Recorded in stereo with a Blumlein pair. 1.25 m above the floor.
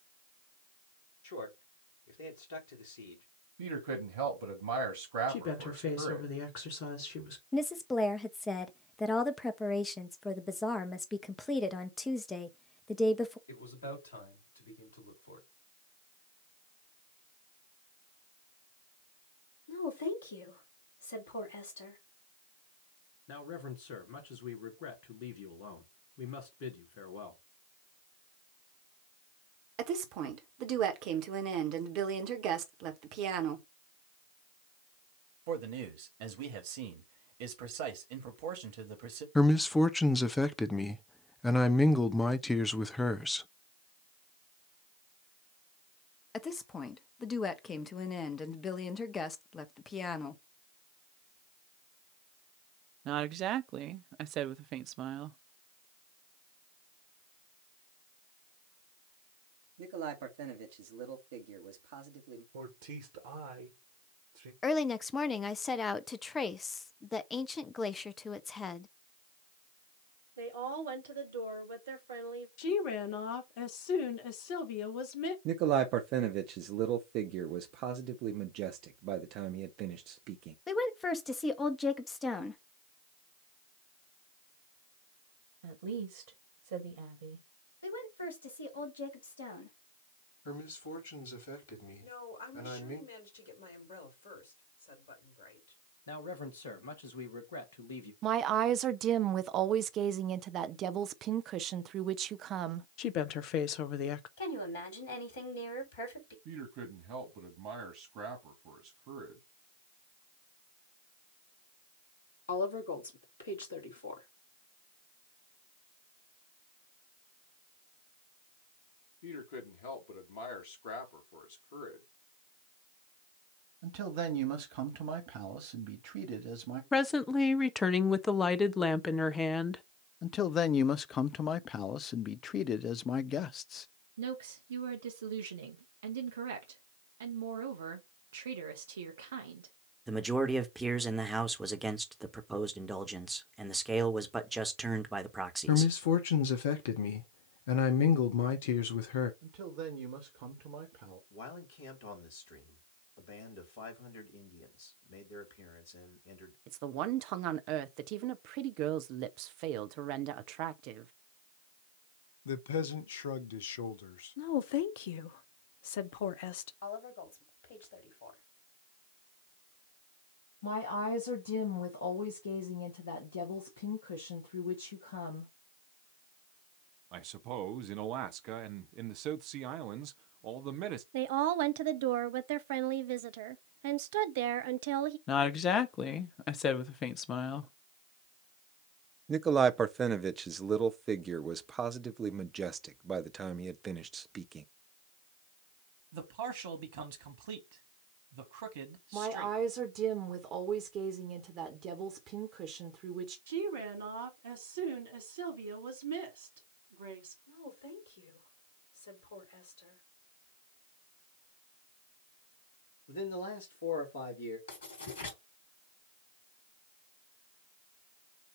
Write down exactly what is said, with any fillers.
Short, if they had stuck to the siege. Peter couldn't help but admire Scrapper. She bent her face over the exercise she was... Missus Blair had said that all the preparations for the bazaar must be completed on Tuesday, the day before... It was about time to begin to look for it. No, thank you, said poor Esther. Now, Reverend Sir, much as we regret to leave you alone, we must bid you farewell. At this point, the duet came to an end, and Billy and her guest left the piano. For the news, as we have seen, is precise in proportion to the precipitation. Her misfortunes affected me, and I mingled my tears with hers. At this point, the duet came to an end, and Billy and her guest left the piano. Not exactly, I said with a faint smile. Nikolai Parfenovich's little figure was positively... Mortiste eye. Early next morning, I set out to trace the ancient glacier to its head. They all went to the door with their friendly... She ran off as soon as Sylvia was met. Nikolai Parfenovich's little figure was positively majestic by the time he had finished speaking. We went first to see old Jacob Stone. At least, said the Abbey. We went first to see old Jacob Stone. Her misfortunes affected me. No, I'm and sure I mean... managed to get my umbrella first, said Button Bright. Now, Reverend Sir, much as we regret to leave you... My eyes are dim with always gazing into that devil's pincushion through which you come. She bent her face over the echo. Can you imagine anything nearer perfect? Peter couldn't help but admire Scrapper for his courage. Oliver Goldsmith, page thirty-four. Peter couldn't help but admire Scrapper for his courage. Until then, you must come to my palace and be treated as my... Presently returning with the lighted lamp in her hand. Until then, you must come to my palace and be treated as my guests. Noakes, you are disillusioning and incorrect, and moreover, traitorous to your kind. The majority of peers in the House was against the proposed indulgence, and the scale was but just turned by the proxies. Her misfortunes affected me, and I mingled my tears with her. Until then, you must come to my palace. While encamped on this stream, a band of five hundred Indians made their appearance and entered... It's the one tongue on earth that even a pretty girl's lips failed to render attractive. The peasant shrugged his shoulders. No, thank you, said poor Est. Oliver Goldsmith, page thirty-four. My eyes are dim with always gazing into that devil's pincushion through which you come. I suppose in Alaska and in the South Sea Islands, all the medicine... They all went to the door with their friendly visitor, and stood there until he... Not exactly, I said with a faint smile. Nikolai Parfenovich's little figure was positively majestic by the time he had finished speaking. The partial becomes complete. The crooked straight. My eyes are dim with always gazing into that devil's pincushion through which... She ran off as soon as Sylvia was missed. Grace. No, thank you, said poor Esther. Within the last four or five years...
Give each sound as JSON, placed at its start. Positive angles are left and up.
{"t": 1.2, "sound": "a man speaking", "azimuth_deg": 55, "distance_m": 2.5}
{"t": 3.6, "sound": "a man speaking", "azimuth_deg": -60, "distance_m": 2.0}
{"t": 5.3, "sound": "a woman speaking", "azimuth_deg": 45, "distance_m": 3.0}
{"t": 7.5, "sound": "a woman speaking", "azimuth_deg": 10, "distance_m": 1.0}
{"t": 13.5, "sound": "a man speaking", "azimuth_deg": 70, "distance_m": 3.5}
{"t": 19.7, "sound": "a woman speaking", "azimuth_deg": 65, "distance_m": 3.0}
{"t": 23.3, "sound": "a man speaking", "azimuth_deg": 45, "distance_m": 3.0}
{"t": 29.8, "sound": "a woman speaking", "azimuth_deg": -40, "distance_m": 1.5}
{"t": 35.5, "sound": "a man speaking", "azimuth_deg": -50, "distance_m": 1.8}
{"t": 39.4, "sound": "a man speaking", "azimuth_deg": 10, "distance_m": 0.6}
{"t": 46.3, "sound": "a woman speaking", "azimuth_deg": 20, "distance_m": 1.0}
{"t": 53.0, "sound": "a woman speaking", "azimuth_deg": -35, "distance_m": 0.5}
{"t": 59.8, "sound": "a man speaking", "azimuth_deg": -55, "distance_m": 1.5}
{"t": 62.5, "sound": "a man speaking", "azimuth_deg": -60, "distance_m": 1.9}
{"t": 64.6, "sound": "a woman speaking", "azimuth_deg": 20, "distance_m": 0.7}
{"t": 70.4, "sound": "a woman speaking", "azimuth_deg": -65, "distance_m": 2.0}
{"t": 72.6, "sound": "a woman speaking", "azimuth_deg": 45, "distance_m": 1.3}
{"t": 75.5, "sound": "a man speaking", "azimuth_deg": -40, "distance_m": 0.8}
{"t": 80.7, "sound": "a woman speaking", "azimuth_deg": 15, "distance_m": 1.2}
{"t": 85.6, "sound": "a woman speaking", "azimuth_deg": -60, "distance_m": 2.0}
{"t": 87.8, "sound": "a woman speaking", "azimuth_deg": 70, "distance_m": 2.5}
{"t": 90.5, "sound": "a man speaking", "azimuth_deg": 55, "distance_m": 3.5}
{"t": 92.0, "sound": "a woman speaking", "azimuth_deg": 60, "distance_m": 3.5}
{"t": 96.1, "sound": "a man speaking", "azimuth_deg": 65, "distance_m": 1.9}
{"t": 98.2, "sound": "a woman speaking", "azimuth_deg": -30, "distance_m": 0.7}
{"t": 103.0, "sound": "a woman speaking", "azimuth_deg": 40, "distance_m": 0.8}
{"t": 104.4, "sound": "a woman speaking", "azimuth_deg": 55, "distance_m": 3.5}
{"t": 106.5, "sound": "a man speaking", "azimuth_deg": -45, "distance_m": 1.8}
{"t": 112.5, "sound": "a woman speaking", "azimuth_deg": 70, "distance_m": 3.0}
{"t": 119.2, "sound": "a man speaking", "azimuth_deg": 50, "distance_m": 2.5}
{"t": 123.8, "sound": "a man speaking", "azimuth_deg": -50, "distance_m": 1.9}
{"t": 126.9, "sound": "a woman speaking", "azimuth_deg": 15, "distance_m": 0.7}
{"t": 130.2, "sound": "a man speaking", "azimuth_deg": 25, "distance_m": 0.5}
{"t": 134.2, "sound": "a woman speaking", "azimuth_deg": -65, "distance_m": 1.3}
{"t": 140.1, "sound": "a man speaking", "azimuth_deg": -5, "distance_m": 1.3}
{"t": 145.7, "sound": "a man speaking", "azimuth_deg": 55, "distance_m": 0.7}
{"t": 149.4, "sound": "a man speaking", "azimuth_deg": -50, "distance_m": 1.7}
{"t": 151.3, "sound": "a man speaking", "azimuth_deg": 55, "distance_m": 3.5}
{"t": 156.7, "sound": "a woman speaking", "azimuth_deg": -45, "distance_m": 0.7}
{"t": 162.4, "sound": "a man speaking", "azimuth_deg": 60, "distance_m": 0.8}
{"t": 164.4, "sound": "a woman speaking", "azimuth_deg": 55, "distance_m": 0.8}
{"t": 166.8, "sound": "a woman speaking", "azimuth_deg": 55, "distance_m": 3.5}
{"t": 170.6, "sound": "a woman speaking", "azimuth_deg": 65, "distance_m": 1.8}
{"t": 177.1, "sound": "a man speaking", "azimuth_deg": -40, "distance_m": 0.7}
{"t": 181.1, "sound": "a woman speaking", "azimuth_deg": -50, "distance_m": 0.6}
{"t": 185.3, "sound": "a woman speaking", "azimuth_deg": 30, "distance_m": 0.9}
{"t": 189.3, "sound": "a man speaking", "azimuth_deg": -20, "distance_m": 0.7}
{"t": 196.1, "sound": "a man speaking", "azimuth_deg": -55, "distance_m": 2.0}
{"t": 199.1, "sound": "a woman speaking", "azimuth_deg": -35, "distance_m": 1.5}
{"t": 203.5, "sound": "a woman speaking", "azimuth_deg": -65, "distance_m": 2.5}
{"t": 207.5, "sound": "a woman speaking", "azimuth_deg": 60, "distance_m": 3.5}
{"t": 213.1, "sound": "a man speaking", "azimuth_deg": 70, "distance_m": 3.0}
{"t": 214.7, "sound": "writing", "azimuth_deg": 60, "distance_m": 3.5}